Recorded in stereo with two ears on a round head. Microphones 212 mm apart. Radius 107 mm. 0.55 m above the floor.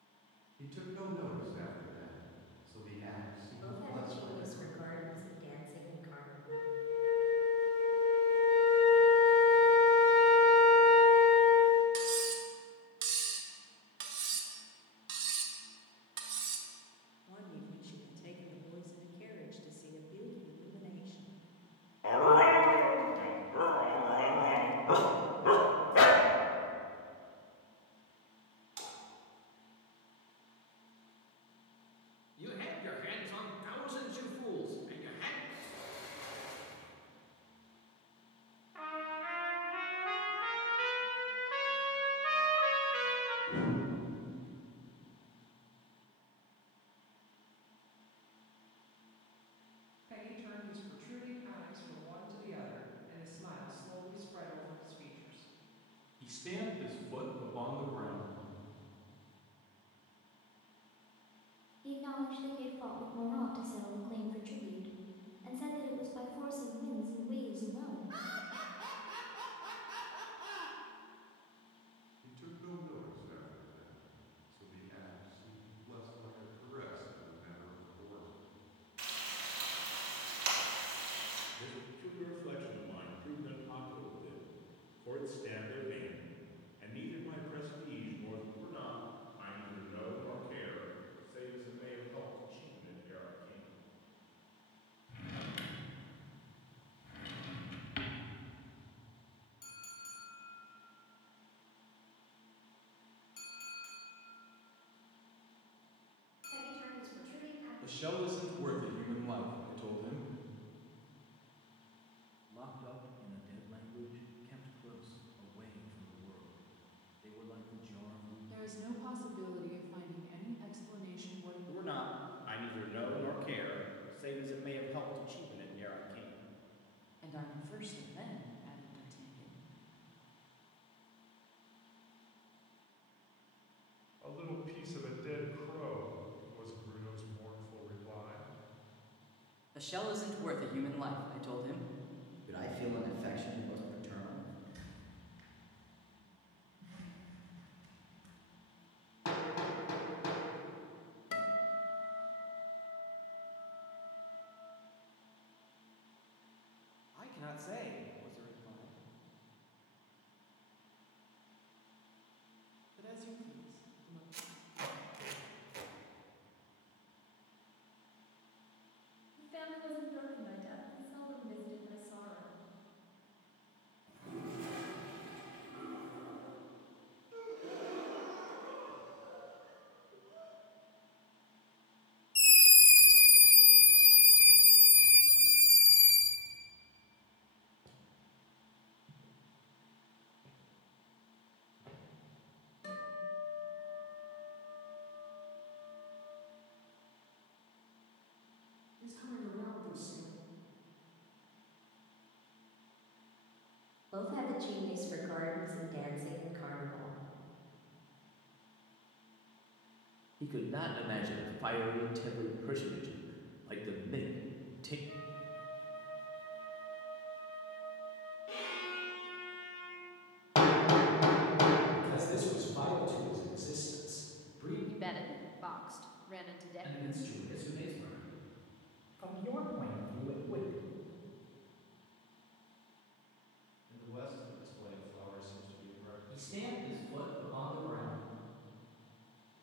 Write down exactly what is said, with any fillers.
He took no notice after that, so the act seemed both had genius for gardens and dancing and carnival. One evening she had taken the boys in a carriage to see a big illumination. You had your hands on thousands, you fools, and you had... Penny turned his protruding eyes from one to the other, and a smile slowly spread over his features. He stamped his foot upon the ground. He acknowledged that he had fought with Marat to settle the claim for tribute, and said that it was by force of winds and waves alone. He took no notice after that, so the act seemed less like a caress than a matter of course. This particular reflection of mine proved unpopular with it, for it stabbed their vein, and neither my prestige nor the Bernard, I neither know nor care, save as it may have helped achievement ere I came. Penny turned his protruding eyes. The shell isn't worth a human life, I told him. Locked up in a dead language, kept close, away from the world. They were like the jar of wood. There is no possibility of finding any explanation what it We're not. I neither know nor care, save as it may have helped achievement ere I came. And I'm the first of men, added D'Artagnan. A little piece of a dead crow, was Bruno's mournful reply. The shell isn't worth a human life, I told him. Could I feel an affection that wasn't paternal? I cannot say, was the reply. But as you please. The family wasn't broken by death, and seldom visited by sorrow. He's coming around, Lucille. Both had the genius for gardens and dancing and carnival. He could not imagine a fiery, tempered personage like the mimic Tink. Because this was vital to his existence. Breed. He betted, boxed, ran into debt. And against Julius who makes murder. From your point of view, it would be. In the west, the display of flowers seems to be a bird. He stamped his foot upon the ground.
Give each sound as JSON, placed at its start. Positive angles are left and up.
{"t": 0.6, "sound": "a man speaking", "side_deg": -35, "distance_m": 2.0}
{"t": 3.6, "sound": "a woman speaking", "side_deg": 60, "distance_m": 1.7}
{"t": 6.5, "sound": "a flute", "side_deg": 30, "distance_m": 1.1}
{"t": 11.9, "sound": "cutlery clinking", "side_deg": -50, "distance_m": 0.7}
{"t": 17.3, "sound": "a woman speaking", "side_deg": 35, "distance_m": 0.9}
{"t": 22.0, "sound": "a dog barking", "side_deg": 55, "distance_m": 0.6}
{"t": 28.8, "sound": "a splash", "side_deg": -50, "distance_m": 1.5}
{"t": 32.4, "sound": "a man speaking", "side_deg": 60, "distance_m": 1.2}
{"t": 35.5, "sound": "a sliding door", "side_deg": 45, "distance_m": 1.4}
{"t": 38.8, "sound": "a trumpet", "side_deg": -5, "distance_m": 1.2}
{"t": 43.5, "sound": "a whoosh", "side_deg": 50, "distance_m": 1.7}
{"t": 50.1, "sound": "a woman speaking", "side_deg": -35, "distance_m": 1.2}
{"t": 56.2, "sound": "a man speaking", "side_deg": 0, "distance_m": 1.6}
{"t": 61.8, "sound": "a woman speaking", "side_deg": 5, "distance_m": 1.3}
{"t": 68.1, "sound": "laughter", "side_deg": -20, "distance_m": 0.8}
{"t": 72.2, "sound": "a man speaking", "side_deg": -55, "distance_m": 1.6}
{"t": 79.0, "sound": "frying", "side_deg": -80, "distance_m": 1.9}
{"t": 81.6, "sound": "a man speaking", "side_deg": 35, "distance_m": 1.3}
{"t": 88.5, "sound": "a man speaking", "side_deg": 45, "distance_m": 2.5}
{"t": 95.1, "sound": "a drawer", "side_deg": 40, "distance_m": 0.8}
{"t": 99.6, "sound": "a clink", "side_deg": 35, "distance_m": 1.3}
{"t": 106.5, "sound": "a woman speaking", "side_deg": -25, "distance_m": 2.5}
{"t": 107.8, "sound": "a man speaking", "side_deg": -20, "distance_m": 0.8}
{"t": 112.5, "sound": "a man speaking", "side_deg": -5, "distance_m": 0.7}
{"t": 118.5, "sound": "a woman speaking", "side_deg": -15, "distance_m": 0.7}
{"t": 121.7, "sound": "a man speaking", "side_deg": 35, "distance_m": 0.7}
{"t": 127.2, "sound": "a woman speaking", "side_deg": 10, "distance_m": 0.8}
{"t": 134.2, "sound": "a man speaking", "side_deg": 0, "distance_m": 1.3}
{"t": 139.8, "sound": "a man speaking", "side_deg": 0, "distance_m": 0.8}
{"t": 142.5, "sound": "a man speaking", "side_deg": -50, "distance_m": 1.1}
{"t": 144.7, "sound": "a squeak", "side_deg": -65, "distance_m": 2.0}
{"t": 149.2, "sound": "hammering", "side_deg": 65, "distance_m": 1.2}
{"t": 151.3, "sound": "a guitar", "side_deg": 75, "distance_m": 0.6}
{"t": 157.1, "sound": "a man speaking", "side_deg": 15, "distance_m": 0.8}
{"t": 163.0, "sound": "a woman speaking", "side_deg": -50, "distance_m": 1.1}
{"t": 164.3, "sound": "tape being pulled", "side_deg": -45, "distance_m": 0.6}
{"t": 169.4, "sound": "a woman speaking", "side_deg": 35, "distance_m": 1.4}
{"t": 174.1, "sound": "a toilet flushing", "side_deg": -35, "distance_m": 1.4}
{"t": 177.3, "sound": "a gasp", "side_deg": -30, "distance_m": 0.6}
{"t": 182.3, "sound": "a scream", "side_deg": 20, "distance_m": 0.6}
{"t": 187.8, "sound": "footsteps", "side_deg": -35, "distance_m": 1.2}
{"t": 192.8, "sound": "a guitar", "side_deg": 45, "distance_m": 1.5}
{"t": 199.0, "sound": "a woman speaking", "side_deg": -35, "distance_m": 1.7}
{"t": 204.1, "sound": "a woman speaking", "side_deg": -20, "distance_m": 1.3}
{"t": 210.4, "sound": "a man speaking", "side_deg": -15, "distance_m": 0.7}
{"t": 215.1, "sound": "a flute", "side_deg": 55, "distance_m": 0.6}
{"t": 218.5, "sound": "a violin", "side_deg": 60, "distance_m": 1.3}
{"t": 220.6, "sound": "hammering", "side_deg": 30, "distance_m": 1.2}
{"t": 221.9, "sound": "a man speaking", "side_deg": 65, "distance_m": 2.5}
{"t": 224.9, "sound": "a woman speaking", "side_deg": 0, "distance_m": 0.6}
{"t": 226.8, "sound": "a man speaking", "side_deg": 30, "distance_m": 2.5}
{"t": 229.2, "sound": "a man speaking", "side_deg": 10, "distance_m": 1.3}
{"t": 233.9, "sound": "a man speaking", "side_deg": 65, "distance_m": 2.0}
{"t": 236.3, "sound": "a man speaking", "side_deg": -35, "distance_m": 1.9}